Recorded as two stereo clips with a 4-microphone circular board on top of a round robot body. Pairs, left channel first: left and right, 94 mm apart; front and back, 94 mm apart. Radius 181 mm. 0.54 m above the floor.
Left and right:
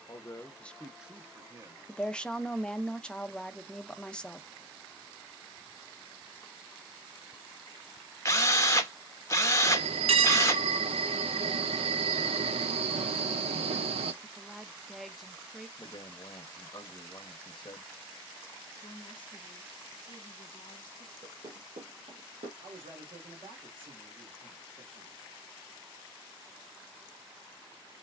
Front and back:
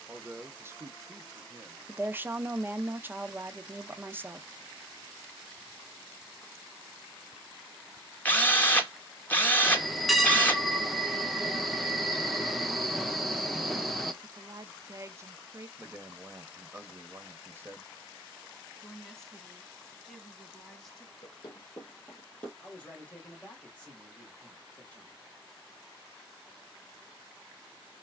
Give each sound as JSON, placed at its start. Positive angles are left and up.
{"t": 0.1, "sound": "a man speaking", "azimuth_deg": 110, "distance_m": 0.8}
{"t": 1.9, "sound": "a woman speaking", "azimuth_deg": 155, "distance_m": 0.7}
{"t": 8.2, "sound": "a drill", "azimuth_deg": 60, "distance_m": 1.1}
{"t": 9.6, "sound": "a bell", "azimuth_deg": -90, "distance_m": 0.5}
{"t": 14.2, "sound": "a woman speaking", "azimuth_deg": 180, "distance_m": 0.7}
{"t": 15.8, "sound": "a man speaking", "azimuth_deg": 115, "distance_m": 0.9}
{"t": 18.8, "sound": "a woman speaking", "azimuth_deg": 85, "distance_m": 1.1}
{"t": 21.2, "sound": "running footsteps", "azimuth_deg": -45, "distance_m": 1.7}
{"t": 22.6, "sound": "a man speaking", "azimuth_deg": -75, "distance_m": 2.5}